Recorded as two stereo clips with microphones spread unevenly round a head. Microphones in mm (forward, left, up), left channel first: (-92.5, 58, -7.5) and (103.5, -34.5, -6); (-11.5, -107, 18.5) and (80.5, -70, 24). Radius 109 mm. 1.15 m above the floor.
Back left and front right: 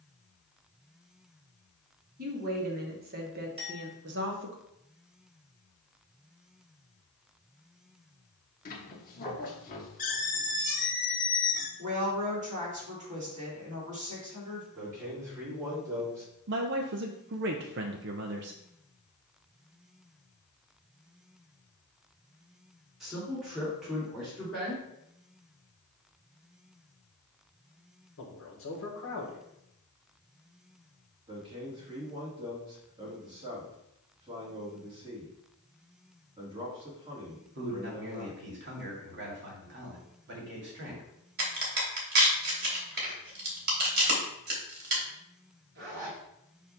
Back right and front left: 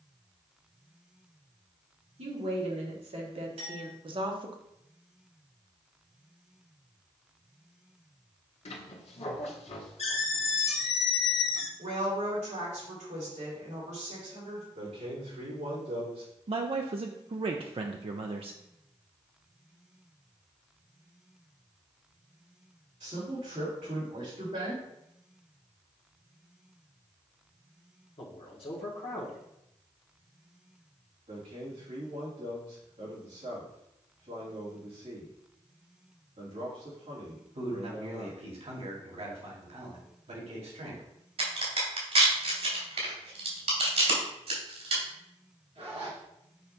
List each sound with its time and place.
2.2 s a woman speaking: 25° left, 1.9 m; by 4.6 s 10° right, 1.0 m
3.6 s a clink: 40° left, 3.5 m
8.7 s a squeak: 155° right, 1.1 m
11.8 s a woman speaking: 35° left, 2.5 m
14.8 s a man speaking: 50° left, 3.5 m
16.5 s a man speaking: 5° left, 0.5 m
23.0 s a man speaking: 65° left, 2.5 m
28.2 s a man speaking: 175° left, 1.4 m
31.3 s a man speaking: 45° left, 2.5 m
37.5 s a man speaking: 15° left, 2 m
41.4 s a crack: 20° left, 2.5 m
45.8 s a zipper: 15° left, 2.5 m